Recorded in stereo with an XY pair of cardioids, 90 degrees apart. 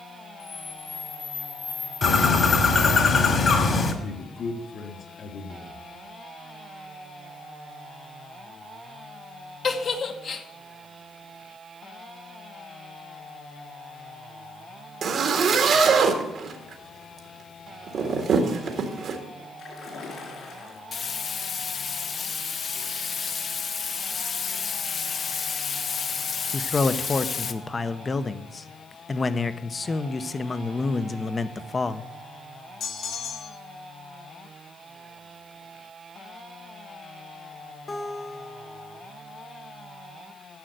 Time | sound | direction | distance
0.4 | a camera shutter | 45° left | 1.9 m
2.0 | a bird | 50° left | 2 m
4.0 | a man speaking | 55° left | 3 m
9.6 | a giggle | 55° left | 1.3 m
15.0 | a zipper | 65° right | 1.7 m
19.6 | a splash | 60° left | 3.5 m
20.9 | frying | 50° left | 0.9 m
26.5 | a man speaking | 30° left | 0.8 m
32.8 | a bell | 65° left | 2.5 m
37.9 | a guitar | 30° left | 1.5 m